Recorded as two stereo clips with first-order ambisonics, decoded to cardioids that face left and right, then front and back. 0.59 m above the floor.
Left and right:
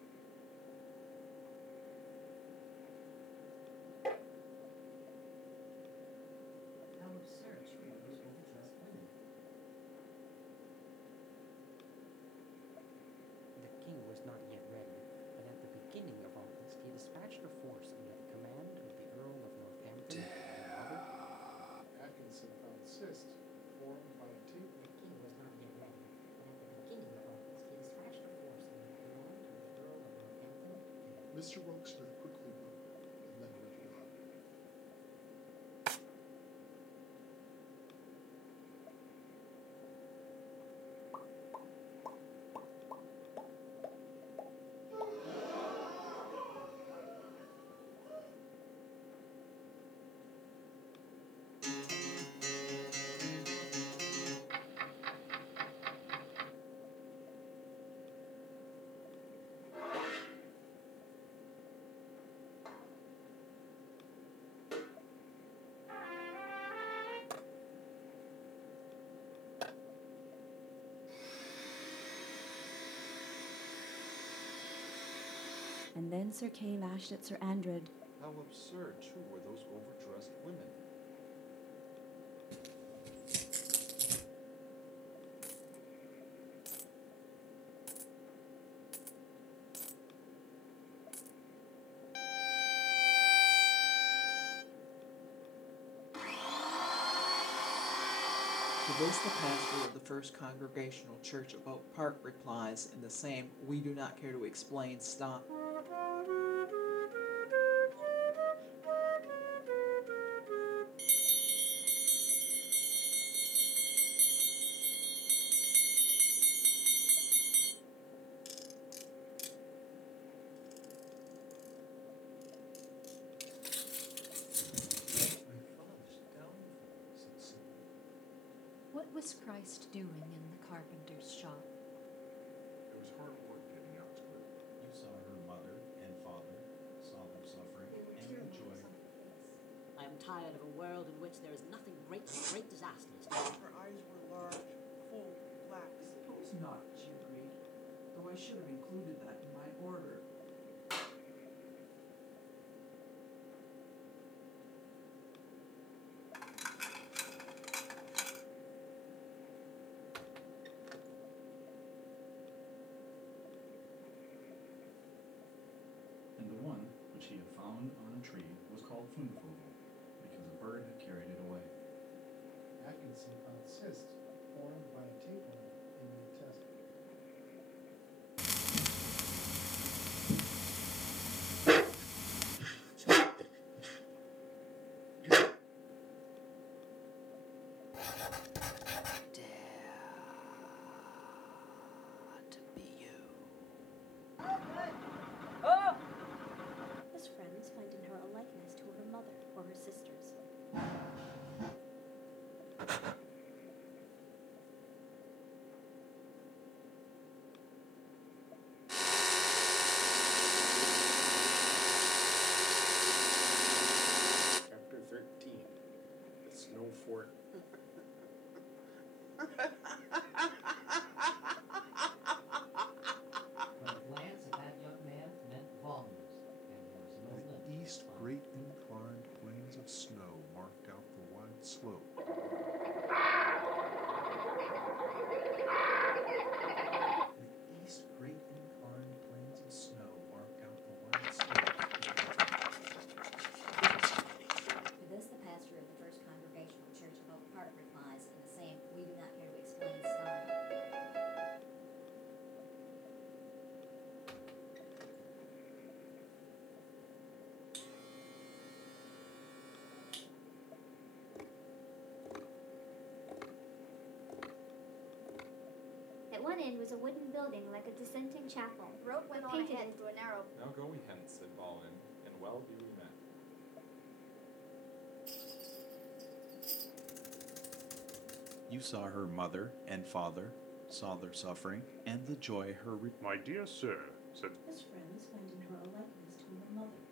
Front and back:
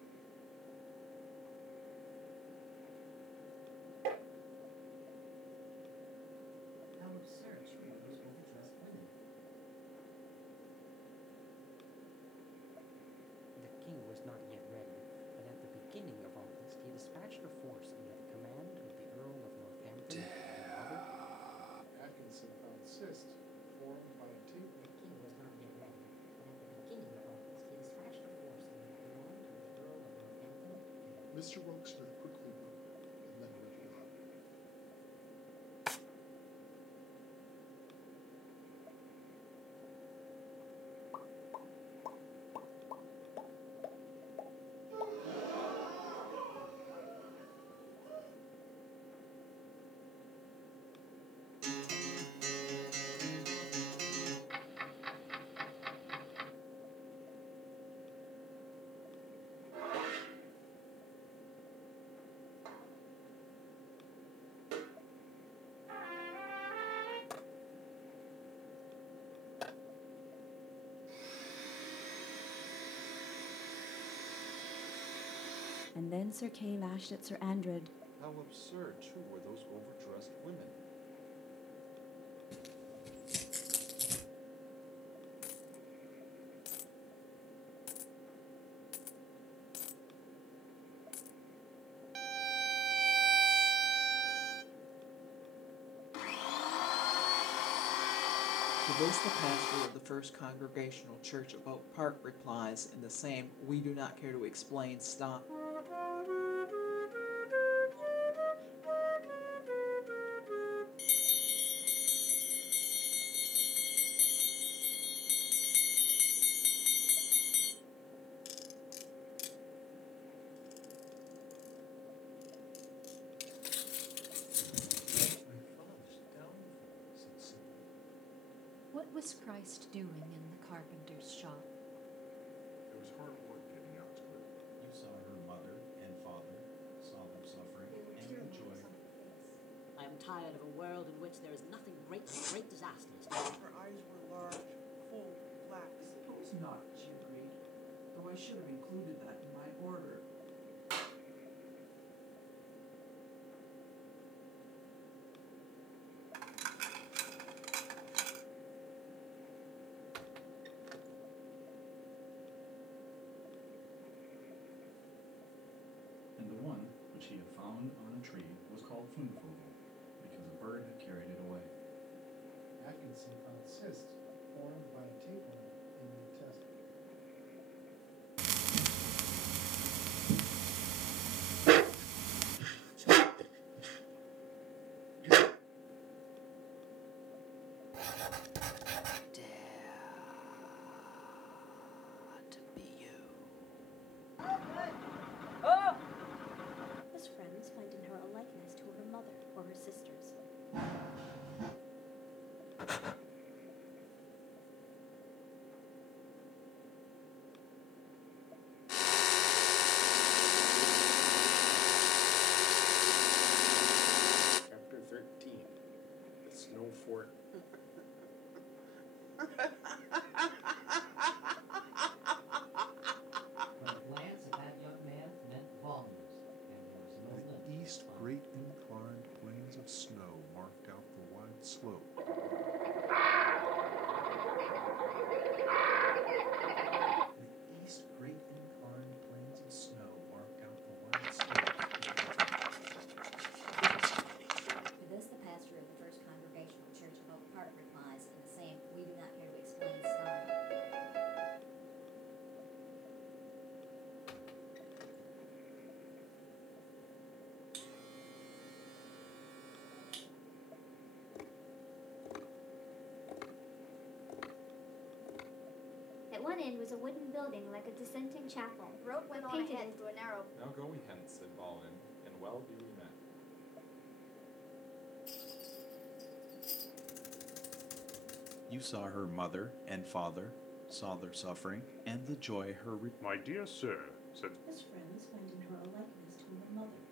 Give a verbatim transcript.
Not yet ready, but at the beginning of August he dispatched a force under the command of the Earl of Northampton and Robert Atkinson found cyst formed by a tape. The king was not yet ready, but at the beginning of August he dispatched a force under the command of the Earl of Northampton and Mister Rochester quickly wrote and then read it aloud. And then Sir Kay lashed at Sir Andred. How absurd, too, were those overdressed women. To this, the pastor of the First Congregational Church of Oak Park replies in the same we do not care to explain style. What was Christ doing in the carpenter's shop? It was hard work getting out to it. You saw her mother and father, saw them suffering, and enjoyed. I am tired of a world in which there is nothing great but great disasters. Her eyes were large, full, black. Suppose not, she agreed, though I should have included that in my order. He had found on a tree was called Funfugu, because a bird had carried it away. Atkinson found cyst formed by a tapeworm in the intestine. Or her sisters. Chapter thirteen. The Snow Fort. The glance of that young man meant volumes, and there was no limit. The east great inclined plains of snow marked out the wide slope. The east great inclined plains of snow marked out the wide slope. To this, the pastor of the First Congregational Church of Oak Park replies in the same we do not care to explain style. At one end was a wooden building like a dissenting chapel. Rope went on ahead through a narrow... Now go we hence, said Balin, and well be we met. You saw her mother and father, saw their suffering, and the joy her... Re- My dear sir, said... His friends finding her a likeness to her mother.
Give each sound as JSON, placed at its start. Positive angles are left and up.
{"t": 4.0, "sound": "tapping", "azimuth_deg": -170, "distance_m": 5.0}
{"t": 7.0, "sound": "a man speaking", "azimuth_deg": 180, "distance_m": 9.0}
{"t": 13.6, "sound": "a man speaking", "azimuth_deg": -95, "distance_m": 1.0}
{"t": 20.1, "sound": "whispering", "azimuth_deg": -150, "distance_m": 1.5}
{"t": 21.9, "sound": "a man speaking", "azimuth_deg": -155, "distance_m": 3.5}
{"t": 24.8, "sound": "a man speaking", "azimuth_deg": -100, "distance_m": 4.5}
{"t": 31.3, "sound": "a man speaking", "azimuth_deg": 15, "distance_m": 1.3}
{"t": 35.9, "sound": "a drawer", "azimuth_deg": -90, "distance_m": 0.8}
{"t": 41.1, "sound": "a pop", "azimuth_deg": 20, "distance_m": 2.0}
{"t": 44.9, "sound": "a gasp", "azimuth_deg": -175, "distance_m": 9.5}
{"t": 51.6, "sound": "a guitar", "azimuth_deg": -150, "distance_m": 3.5}
{"t": 54.5, "sound": "ticking", "azimuth_deg": -100, "distance_m": 1.2}
{"t": 59.7, "sound": "dishes clattering", "azimuth_deg": -175, "distance_m": 2.0}
{"t": 65.9, "sound": "a trumpet", "azimuth_deg": -150, "distance_m": 9.0}
{"t": 67.3, "sound": "chopping", "azimuth_deg": -80, "distance_m": 4.5}
{"t": 71.1, "sound": "a blender", "azimuth_deg": -165, "distance_m": 6.0}
{"t": 76.0, "sound": "a woman speaking", "azimuth_deg": -35, "distance_m": 0.8}
{"t": 78.2, "sound": "a man speaking", "azimuth_deg": -155, "distance_m": 1.7}
{"t": 82.5, "sound": "tearing paper", "azimuth_deg": -90, "distance_m": 3.0}
{"t": 85.4, "sound": "a dropped coin", "azimuth_deg": 0, "distance_m": 0.6}
{"t": 92.2, "sound": "a violin", "azimuth_deg": 120, "distance_m": 0.8}
{"t": 96.1, "sound": "a blender", "azimuth_deg": 0, "distance_m": 1.8}
{"t": 98.9, "sound": "a woman speaking", "azimuth_deg": 10, "distance_m": 0.9}
{"t": 105.5, "sound": "a flute", "azimuth_deg": -95, "distance_m": 0.6}
{"t": 111.0, "sound": "a bell", "azimuth_deg": -50, "distance_m": 1.5}
{"t": 118.5, "sound": "cutlery clinking", "azimuth_deg": 20, "distance_m": 1.4}
{"t": 123.4, "sound": "crumpling", "azimuth_deg": 5, "distance_m": 2.0}
{"t": 125.5, "sound": "a man speaking", "azimuth_deg": -5, "distance_m": 3.0}
{"t": 128.9, "sound": "a woman speaking", "azimuth_deg": 165, "distance_m": 0.9}
{"t": 132.9, "sound": "a man speaking", "azimuth_deg": -40, "distance_m": 3.5}
{"t": 134.8, "sound": "a man speaking", "azimuth_deg": -165, "distance_m": 5.5}
{"t": 137.9, "sound": "a woman speaking", "azimuth_deg": -135, "distance_m": 2.0}
{"t": 140.0, "sound": "a man speaking", "azimuth_deg": 40, "distance_m": 1.7}
{"t": 142.3, "sound": "a zipper", "azimuth_deg": -65, "distance_m": 2.0}
{"t": 143.6, "sound": "a woman speaking", "azimuth_deg": 145, "distance_m": 1.7}
{"t": 146.0, "sound": "a woman speaking", "azimuth_deg": -155, "distance_m": 7.5}
{"t": 150.9, "sound": "a clap", "azimuth_deg": 180, "distance_m": 3.5}
{"t": 156.3, "sound": "a dropped coin", "azimuth_deg": 175, "distance_m": 0.8}
{"t": 160.1, "sound": "a squeak", "azimuth_deg": -145, "distance_m": 0.8}
{"t": 166.4, "sound": "a man speaking", "azimuth_deg": -135, "distance_m": 5.0}
{"t": 172.8, "sound": "a man speaking", "azimuth_deg": -155, "distance_m": 5.0}
{"t": 178.4, "sound": "a thud", "azimuth_deg": 175, "distance_m": 1.0}
{"t": 181.7, "sound": "a dog barking", "azimuth_deg": -170, "distance_m": 0.6}
{"t": 187.9, "sound": "writing", "azimuth_deg": 155, "distance_m": 1.4}
{"t": 189.3, "sound": "whispering", "azimuth_deg": 50, "distance_m": 0.8}
{"t": 194.4, "sound": "a shout", "azimuth_deg": 20, "distance_m": 0.6}
{"t": 197.1, "sound": "a woman speaking", "azimuth_deg": -25, "distance_m": 1.5}
{"t": 200.7, "sound": "running footsteps", "azimuth_deg": -135, "distance_m": 6.0}
{"t": 202.8, "sound": "breathing", "azimuth_deg": -65, "distance_m": 0.6}
{"t": 208.9, "sound": "a drill", "azimuth_deg": 0, "distance_m": 0.8}
{"t": 214.7, "sound": "a man speaking", "azimuth_deg": -15, "distance_m": 1.8}
{"t": 217.5, "sound": "laughter", "azimuth_deg": -150, "distance_m": 1.6}
{"t": 223.8, "sound": "a man speaking", "azimuth_deg": 175, "distance_m": 7.5}
{"t": 227.3, "sound": "a man speaking", "azimuth_deg": -170, "distance_m": 0.7}
{"t": 232.2, "sound": "a bird", "azimuth_deg": -165, "distance_m": 1.5}
{"t": 237.4, "sound": "a man speaking", "azimuth_deg": -175, "distance_m": 3.0}
{"t": 241.1, "sound": "a rattle", "azimuth_deg": 115, "distance_m": 0.5}
{"t": 245.0, "sound": "a woman speaking", "azimuth_deg": -160, "distance_m": 2.5}
{"t": 249.8, "sound": "a piano", "azimuth_deg": -155, "distance_m": 0.5}
{"t": 254.3, "sound": "a squeak", "azimuth_deg": -10, "distance_m": 2.0}
{"t": 257.7, "sound": "a buzzer", "azimuth_deg": -145, "distance_m": 1.9}
{"t": 261.4, "sound": "tapping", "azimuth_deg": 15, "distance_m": 2.5}
{"t": 266.3, "sound": "a woman speaking", "azimuth_deg": -75, "distance_m": 2.5}
{"t": 269.0, "sound": "a woman speaking", "azimuth_deg": -80, "distance_m": 1.9}
{"t": 270.6, "sound": "a man speaking", "azimuth_deg": -100, "distance_m": 2.5}
{"t": 275.3, "sound": "a rattle", "azimuth_deg": -65, "distance_m": 4.5}
{"t": 277.0, "sound": "typing on a keyboard", "azimuth_deg": 10, "distance_m": 1.8}
{"t": 278.7, "sound": "a man speaking", "azimuth_deg": -90, "distance_m": 0.6}
{"t": 283.2, "sound": "a man speaking", "azimuth_deg": -55, "distance_m": 0.9}
{"t": 284.7, "sound": "a woman speaking", "azimuth_deg": -155, "distance_m": 9.0}